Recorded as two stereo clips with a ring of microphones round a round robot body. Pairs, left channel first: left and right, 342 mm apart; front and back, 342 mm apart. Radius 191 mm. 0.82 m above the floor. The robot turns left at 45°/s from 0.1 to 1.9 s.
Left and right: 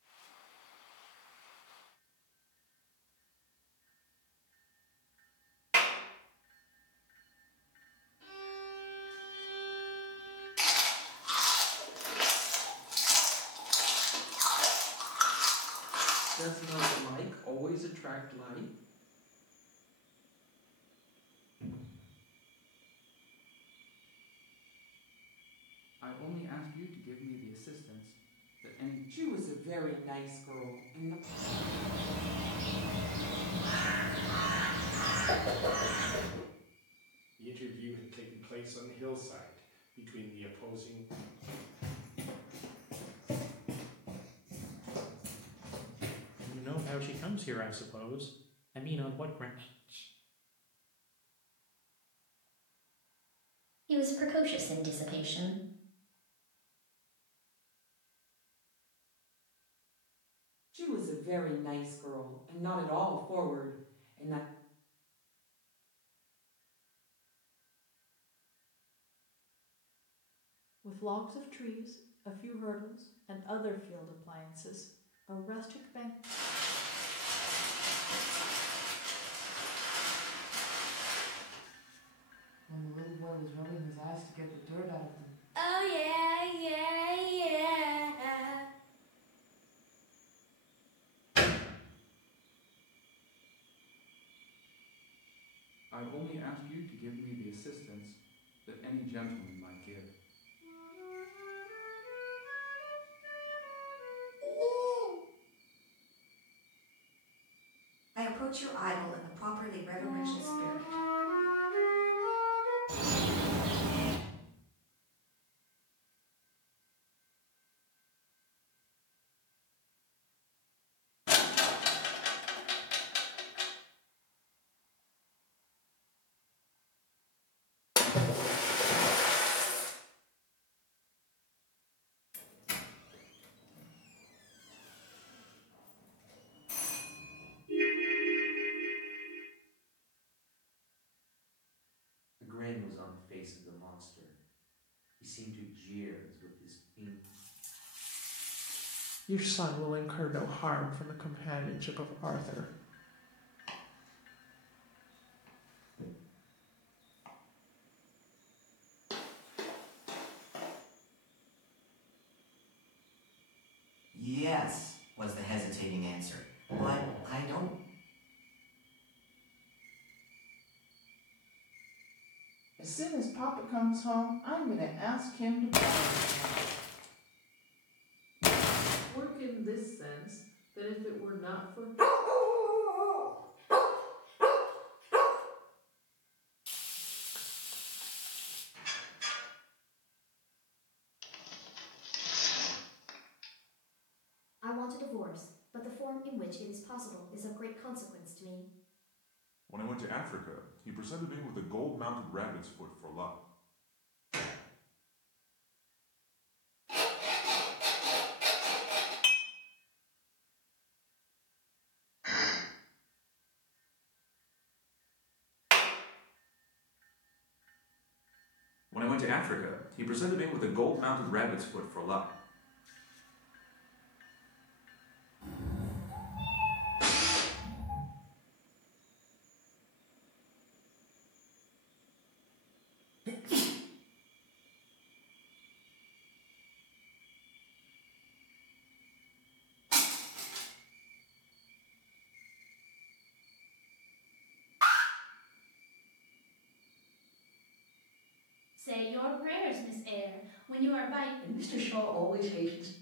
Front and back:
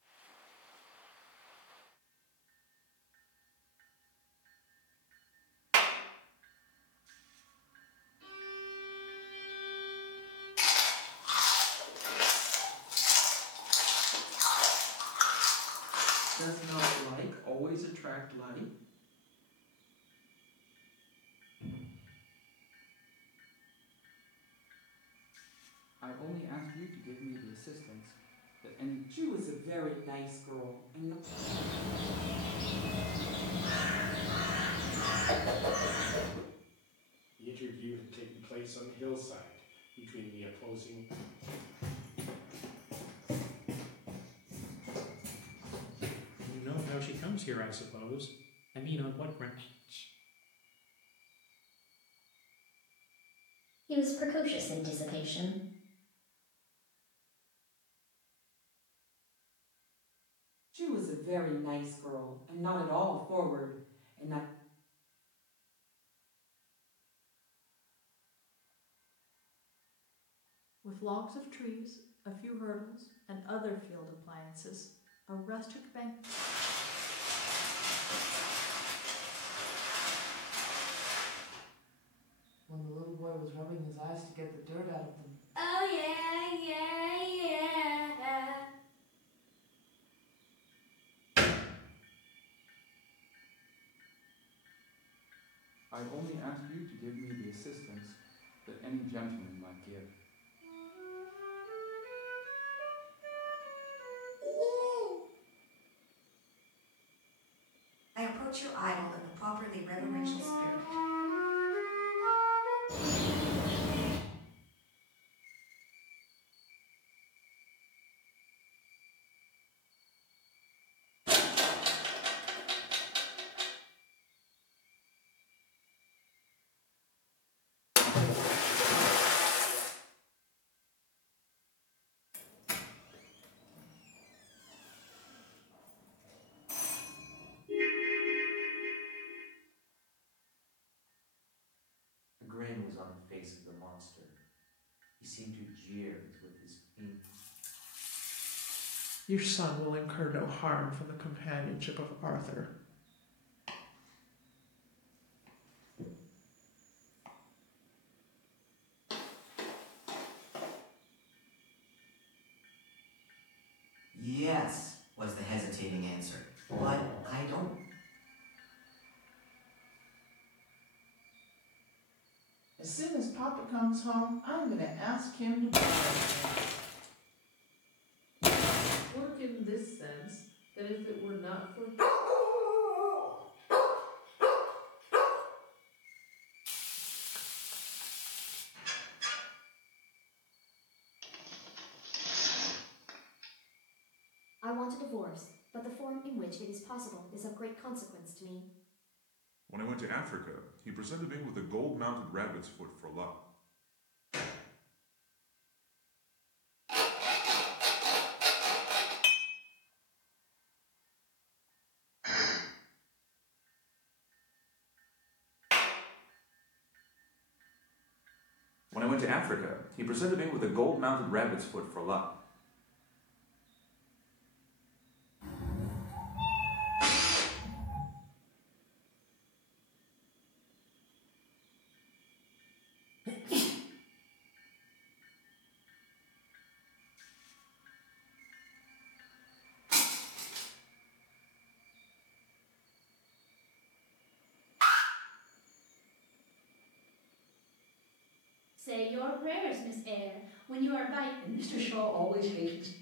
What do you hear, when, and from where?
5.7 s a clap: 155° right, 0.6 m
8.2 s a violin: 140° right, 2.5 m
10.6 s chewing: straight ahead, 0.8 m
16.4 s a woman speaking: 175° right, 1.1 m
21.6 s a cupboard door: 30° right, 1.4 m
26.0 s a man speaking: 70° left, 0.6 m
29.1 s a woman speaking: 140° right, 1.9 m
31.2 s a bird: 60° right, 1.2 m
35.3 s a whoosh: 165° right, 1.7 m
37.4 s a man speaking: 65° right, 0.9 m
41.1 s running footsteps: 50° left, 1.6 m; by 47.3 s 130° right, 2 m
46.4 s a man speaking: 10° left, 0.6 m
49.6 s whispering: 5° right, 0.6 m
53.9 s a woman speaking: 80° right, 1.0 m
60.7 s a woman speaking: 160° right, 2 m
70.8 s a woman speaking: 30° left, 0.8 m
76.2 s crumpling: 110° right, 1.9 m
82.7 s a woman speaking: 145° right, 1.1 m
85.5 s singing: 95° right, 0.6 m
91.4 s a thud: 130° right, 1.5 m
95.9 s a man speaking: 110° left, 0.8 m
100.6 s a flute: 150° left, 1.1 m
104.4 s a bird: 120° right, 1.2 m
108.2 s a woman speaking: 155° right, 2 m
110.0 s a flute: 130° right, 1.5 m
112.9 s a bird: 80° right, 0.7 m
121.3 s a rattle: 105° left, 0.6 m
128.0 s a splash: 20° left, 0.5 m
132.3 s a doorbell: 75° left, 0.8 m
137.7 s a ringtone: 105° right, 1.6 m
142.4 s a man speaking: 155° right, 2 m
147.2 s a running tap: straight ahead, 0.7 m
149.3 s a woman speaking: 25° left, 0.6 m
153.7 s chopping: 115° left, 0.8 m
159.1 s footsteps: 5° right, 1.2 m; by 160.8 s 50° left, 1.6 m
164.1 s a man speaking: 130° right, 2.5 m
166.7 s an explosion: 85° right, 1.4 m
172.8 s a woman speaking: straight behind, 2.5 m
175.7 s an explosion: 75° left, 0.7 m
179.1 s a woman speaking: 5° left, 1.7 m
182.0 s a dog barking: 5° right, 1.2 m
186.7 s frying: 15° left, 0.8 m
188.7 s a squeak: 120° right, 2 m
191.2 s tearing paper: 95° left, 0.6 m
194.6 s a woman speaking: 70° left, 1.0 m
199.7 s a man speaking: 155° left, 0.5 m
204.3 s a gunshot: 50° right, 0.7 m
206.9 s an alarm clock: 165° right, 0.8 m
209.2 s dishes clattering: 35° left, 1.0 m
212.2 s a cough: 175° left, 1.8 m
215.7 s a clap: 110° right, 0.6 m
218.9 s a man speaking: 100° left, 0.8 m
225.4 s a cat meowing: 15° right, 1.6 m
227.0 s a drill: 165° right, 2.5 m
233.3 s a sneeze: 115° right, 0.5 m
239.9 s breaking glass: 135° right, 0.7 m
244.8 s an alarm: 170° right, 1.1 m
248.8 s a woman speaking: 130° right, 1.8 m
251.4 s a man speaking: 135° right, 2.5 m